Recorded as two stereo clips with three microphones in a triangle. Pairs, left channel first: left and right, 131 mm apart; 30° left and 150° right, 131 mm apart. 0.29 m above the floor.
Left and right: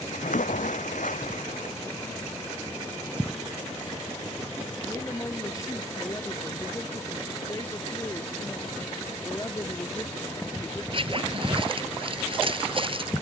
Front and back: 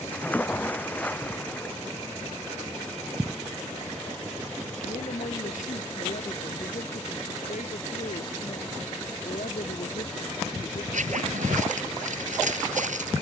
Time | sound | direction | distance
0.1 | a splash | 110° left | ?
4.8 | a woman speaking | 25° left | ?
10.9 | a zipper | 135° right | ?